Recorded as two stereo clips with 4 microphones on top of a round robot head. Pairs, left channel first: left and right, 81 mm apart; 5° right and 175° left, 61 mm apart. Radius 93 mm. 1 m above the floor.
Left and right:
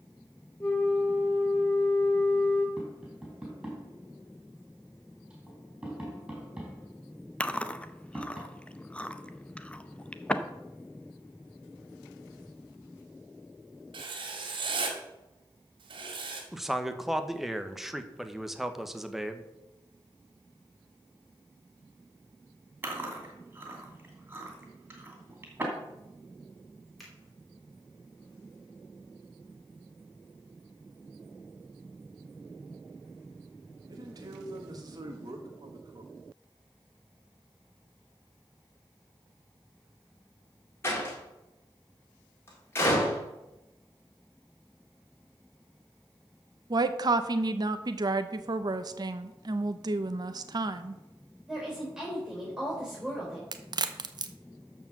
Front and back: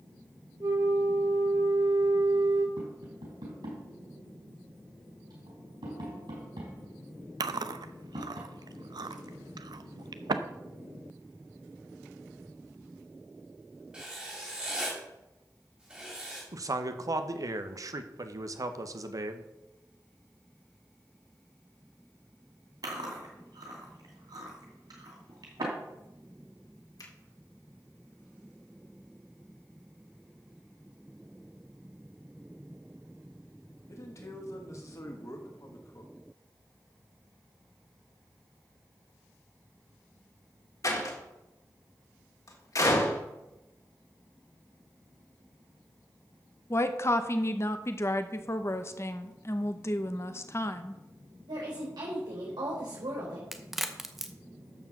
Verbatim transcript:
Usanga clawed the air and shrieked, but he was helpless as a babe. Didn't tails not necessarily work on the code? White coffee need not be dried before roasting, and will do in less time. There isn't anything in all this world that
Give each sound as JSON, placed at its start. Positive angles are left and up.
{"t": 0.6, "sound": "a flute", "azimuth_deg": 150, "distance_m": 0.8}
{"t": 2.8, "sound": "tapping", "azimuth_deg": -170, "distance_m": 4.5}
{"t": 7.4, "sound": "chewing", "azimuth_deg": 170, "distance_m": 0.6}
{"t": 13.9, "sound": "writing", "azimuth_deg": -105, "distance_m": 1.9}
{"t": 16.5, "sound": "a man speaking", "azimuth_deg": -175, "distance_m": 1.1}
{"t": 22.8, "sound": "chewing", "azimuth_deg": -155, "distance_m": 2.5}
{"t": 27.0, "sound": "a finger snap", "azimuth_deg": 5, "distance_m": 3.0}
{"t": 33.9, "sound": "a man speaking", "azimuth_deg": -50, "distance_m": 1.6}
{"t": 40.8, "sound": "a door slam", "azimuth_deg": 30, "distance_m": 2.0}
{"t": 46.7, "sound": "a woman speaking", "azimuth_deg": -50, "distance_m": 0.8}
{"t": 51.5, "sound": "a woman speaking", "azimuth_deg": -170, "distance_m": 4.5}
{"t": 53.5, "sound": "a crack", "azimuth_deg": -100, "distance_m": 0.9}